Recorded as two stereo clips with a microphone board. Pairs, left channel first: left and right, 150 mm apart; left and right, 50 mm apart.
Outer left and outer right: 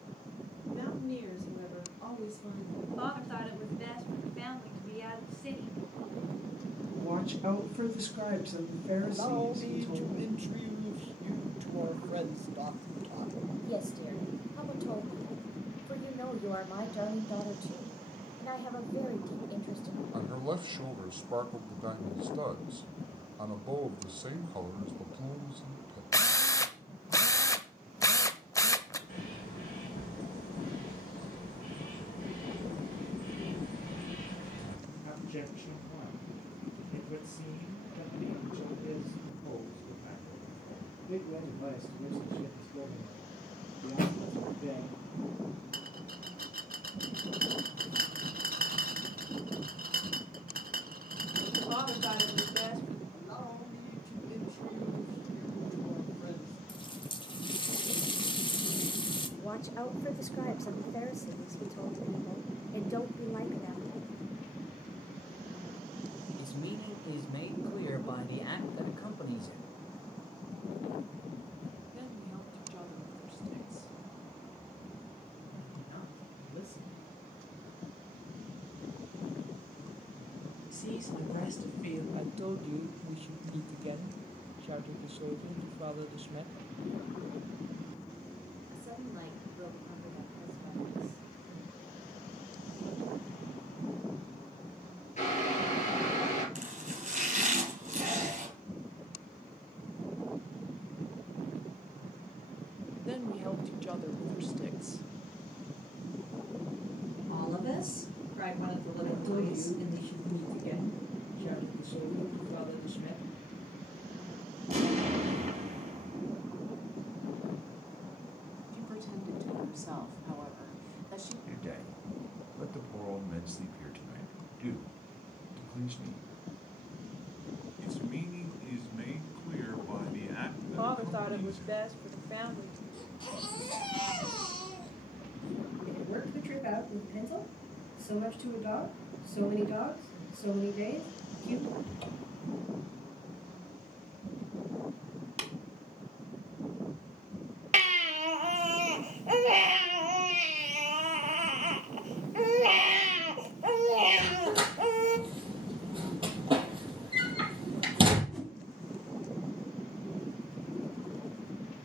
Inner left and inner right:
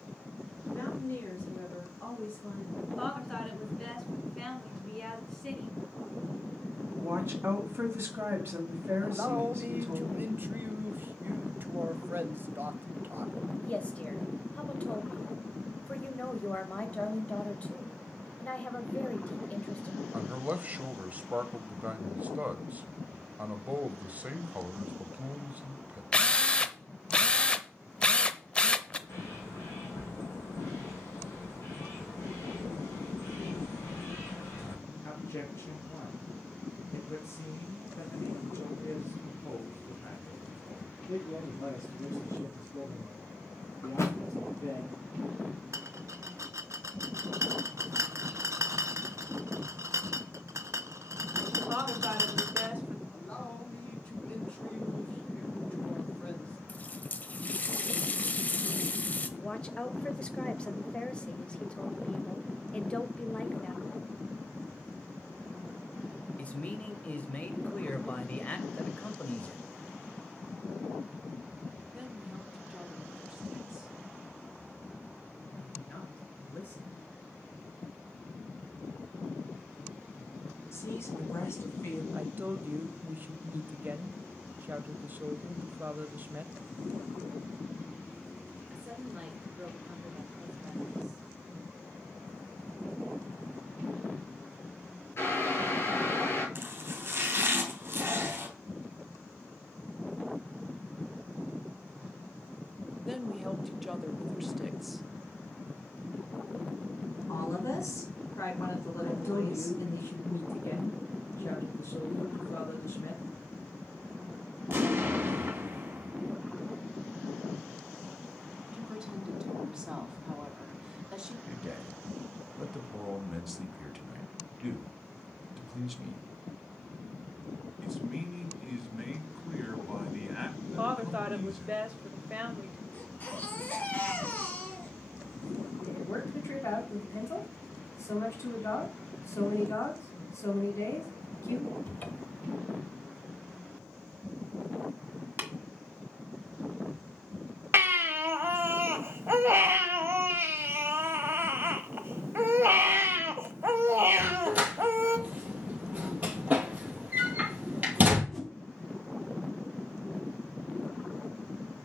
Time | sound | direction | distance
0.7 | a woman speaking | 45° left (ahead or behind) | 5.5 m
3.0 | a woman speaking | 5° left (ahead or behind) | 4 m
7.0 | a woman speaking | 40° right (ahead or behind) | 2.5 m
9.0 | a man speaking | 45° right (ahead or behind) | 1.2 m
13.6 | a woman speaking | 25° left (ahead or behind) | 1.5 m
20.1 | a man speaking | 30° right (ahead or behind) | 1.2 m
26.1 | a drill | 20° left (ahead or behind) | 0.7 m
29.1 | a bird | 60° left (ahead or behind) | 5.5 m
35.0 | a man speaking | 55° left (ahead or behind) | 5 m
41.0 | a man speaking | 80° left | 5.5 m
43.8 | a thud | 60° left (ahead or behind) | 4 m
45.7 | a rattle | 70° right (ahead or behind) | 0.8 m
51.7 | a woman speaking | 35° right (ahead or behind) | 4 m
53.1 | a man speaking | 25° left (ahead or behind) | 4 m
56.7 | a running tap | 30° left (ahead or behind) | 1.0 m
59.4 | a woman speaking | 20° left (ahead or behind) | 0.9 m
66.4 | a man speaking | 25° left (ahead or behind) | 1.4 m
71.9 | a woman speaking | 15° right (ahead or behind) | 2 m
75.6 | a man speaking | 35° left (ahead or behind) | 5 m
80.7 | a woman speaking | 55° left (ahead or behind) | 3 m
82.1 | a woman speaking | 40° right (ahead or behind) | 1.1 m
88.7 | a woman speaking | 20° right (ahead or behind) | 4 m
95.2 | boiling | 50° left (ahead or behind) | 6 m
96.5 | chopping | 50° right (ahead or behind) | 3 m
103.1 | a woman speaking | 5° right (ahead or behind) | 0.9 m
107.3 | a woman speaking | 70° left (ahead or behind) | 4 m
109.0 | a woman speaking | 55° left (ahead or behind) | 5.5 m
114.7 | an explosion | 45° right (ahead or behind) | 2 m
118.7 | a woman speaking | 15° right (ahead or behind) | 2 m
121.5 | a man speaking | 10° right (ahead or behind) | 2.5 m
127.8 | a man speaking | centre (ahead or behind) | 2 m
130.8 | a woman speaking | 25° right (ahead or behind) | 1.0 m
132.9 | a baby crying | 30° left (ahead or behind) | 2.5 m
135.9 | a woman speaking | 65° left (ahead or behind) | 3 m
141.8 | a cupboard door | 35° left (ahead or behind) | 1.0 m
145.4 | tapping | 40° right (ahead or behind) | 1.8 m
147.7 | a baby crying | 50° right (ahead or behind) | 1.2 m
154.2 | a dog barking | 35° right (ahead or behind) | 2.5 m
158.3 | a whoosh | centre (ahead or behind) | 2.5 m